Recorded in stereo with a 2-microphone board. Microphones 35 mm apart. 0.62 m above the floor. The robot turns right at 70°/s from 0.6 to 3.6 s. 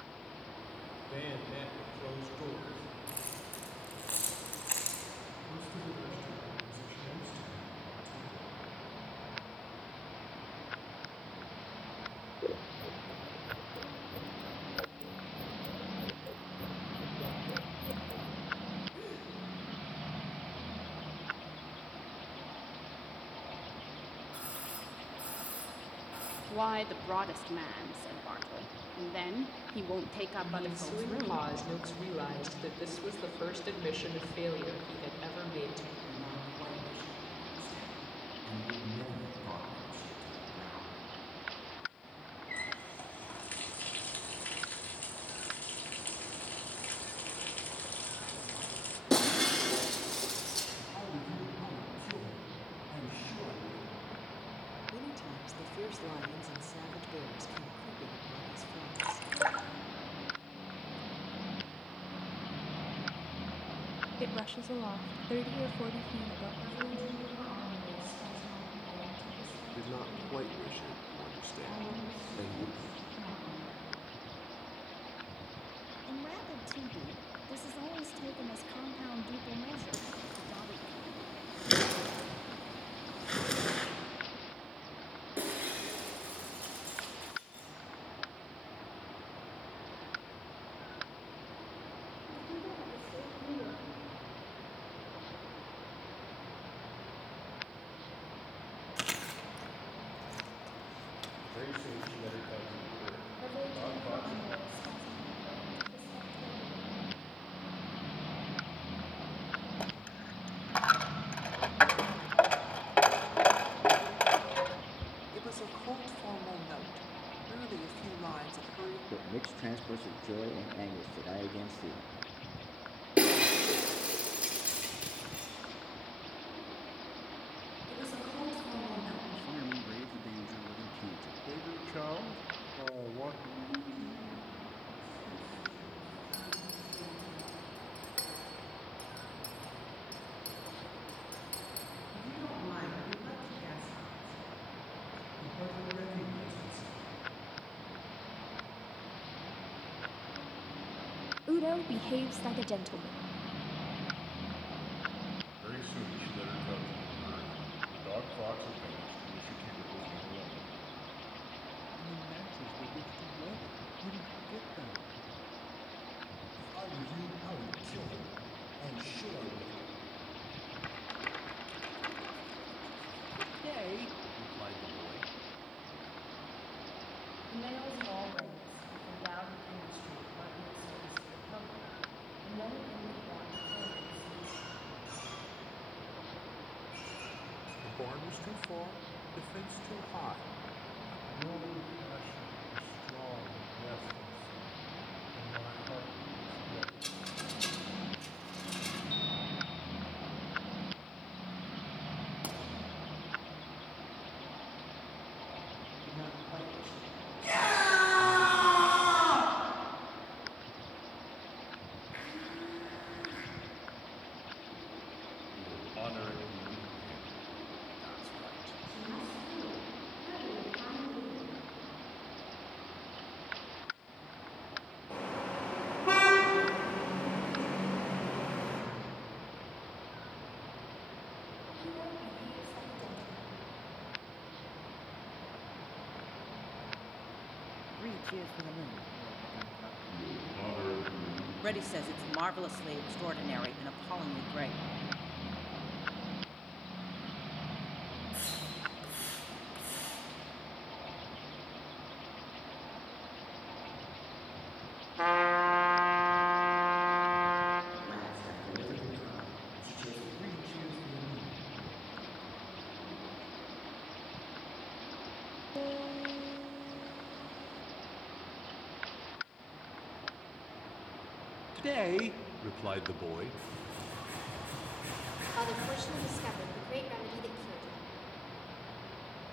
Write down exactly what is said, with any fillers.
Van met with closed doors. Most of the restaurant was closed. Why the broadest man, said Bartle. And then he won't take up other folks' room. In the ensuing pause, Noakes realized that this was the first admission of failure he had ever made to him. Many times the fierce lions and savage bears came creeping upon his flanks. It rushes aloft, thirty or forty feet above the floor. Did not quite wish it to understand, and would In rapid two D, this is always taken as compound duple measure to body count. Very soon she let her come to the It was a cold, formal note, merely a few lines of hurried. What mixed transports of joy and anguish did I again see? Child, uh, what? If you don't mind, we'd like to ask something. But we recognize it. Udo behaves like a gentleman. Very soon she let her come to the bird. The dog fox had vanished, and she came to visit alone. The matches were which to blow. Where did you get them? I reviewed how to kill them, and sure Good day, replied the boy. The males of all ranks, from loud industry, went in service to the public, and then in the barn clothes. The barn was too far, the fence too high. No passion was strong and restless, and my heart was ready. Not quite. Honor and that's right. Three cheers for the moon. Reddy says it's marvelously extraordinary and appallingly great. Today, replied the boy. Father fortunately discovered the great remedy that cured him.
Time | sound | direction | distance
1.0 | a man speaking | 100° left | 2.5 m
3.1 | keys jangling | 40° left (ahead or behind) | 3.5 m
5.5 | a man speaking | 80° right | 6.5 m
12.2 | scissors | 65° left (ahead or behind) | 0.5 m
18.9 | a gasp | 65° left (ahead or behind) | 8 m
24.3 | a doorbell | 45° right (ahead or behind) | 1.8 m
26.5 | a woman speaking | 20° right (ahead or behind) | 0.8 m
30.4 | a woman speaking | 10° left (ahead or behind) | 2.5 m
36.1 | a man speaking | 75° right (ahead or behind) | 6 m
42.5 | a running tap | 55° left (ahead or behind) | 0.7 m
49.1 | breaking glass | 20° left (ahead or behind) | 4.5 m
50.8 | a man speaking | 75° left (ahead or behind) | 5 m
54.9 | a woman speaking | 5° right (ahead or behind) | 1.4 m
59.0 | dripping | 75° right (ahead or behind) | 0.6 m
64.2 | a woman speaking | 15° left (ahead or behind) | 0.7 m
66.6 | a woman speaking | 80° right | 6.5 m
69.8 | a man speaking | 60° left (ahead or behind) | 1.2 m
71.7 | a woman speaking | 65° right (ahead or behind) | 4 m
76.1 | a woman speaking | 5° right (ahead or behind) | 0.8 m
79.9 | a whoosh | 20° left (ahead or behind) | 2.5 m
85.4 | breaking glass | 85° right | 6.5 m
92.3 | a woman speaking | 65° left (ahead or behind) | 2.5 m
99.0 | chewing | 5° right (ahead or behind) | 1.2 m
101.5 | a man speaking | 40° left (ahead or behind) | 3 m
103.4 | a woman speaking | 70° right (ahead or behind) | 3 m
109.8 | a dropped coin | 45° left (ahead or behind) | 0.6 m
115.3 | a woman speaking | 25° left (ahead or behind) | 1.6 m
119.1 | a man speaking | 5° left (ahead or behind) | 0.9 m
123.2 | breaking glass | 35° right (ahead or behind) | 5 m
127.9 | a woman speaking | 10° left (ahead or behind) | 6.5 m
129.3 | a man speaking | 15° right (ahead or behind) | 0.7 m
131.5 | a man speaking | 15° right (ahead or behind) | 1.3 m
133.4 | a woman speaking | 80° right | 6.5 m
136.3 | a clink | 45° left (ahead or behind) | 2.5 m
142.1 | a woman speaking | 55° left (ahead or behind) | 8 m
145.4 | a man speaking | 80° left | 8 m
151.5 | a woman speaking | 15° right (ahead or behind) | 0.7 m
155.6 | a man speaking | 50° right (ahead or behind) | 2.5 m
162.0 | a man speaking | 30° left (ahead or behind) | 0.6 m
166.6 | a man speaking | centre (ahead or behind) | 3 m
170.8 | a rattle | 45° left (ahead or behind) | 1.0 m
173.6 | a man speaking | 45° right (ahead or behind) | 0.9 m
177.5 | a woman speaking | 40° right (ahead or behind) | 3 m
183.5 | a squeak | 70° left (ahead or behind) | 8.5 m
187.8 | a man speaking | 60° left (ahead or behind) | 1.3 m
191.3 | a man speaking | 75° left (ahead or behind) | 2.5 m
197.0 | a rattle | 15° left (ahead or behind) | 2 m
199.1 | a chime | 40° left (ahead or behind) | 3 m
202.4 | a pop | 55° right (ahead or behind) | 2 m
206.0 | a man speaking | 35° right (ahead or behind) | 4.5 m
207.4 | a scream | 60° left (ahead or behind) | 7 m
212.1 | a blender | 60° left (ahead or behind) | 4.5 m
215.6 | a man speaking | 15° left (ahead or behind) | 3 m
218.9 | a woman speaking | 30° right (ahead or behind) | 9.5 m
225.1 | a car horn | 70° left (ahead or behind) | 7.5 m
231.8 | a woman speaking | 60° left (ahead or behind) | 5.5 m
238.0 | a man speaking | 40° left (ahead or behind) | 0.7 m
240.1 | a man speaking | 75° left (ahead or behind) | 8.5 m
241.6 | a woman speaking | centre (ahead or behind) | 0.9 m
248.3 | a splash | 80° left | 4 m
255.2 | a trumpet | 30° right (ahead or behind) | 1.5 m
257.9 | a man speaking | 80° right | 8 m
260.4 | a man speaking | 15° right (ahead or behind) | 4 m
265.8 | a piano | 15° left (ahead or behind) | 0.9 m
271.8 | a man speaking | 30° right (ahead or behind) | 0.9 m
273.6 | sawing | 85° right | 9.5 m
275.6 | a woman speaking | 10° right (ahead or behind) | 2.5 m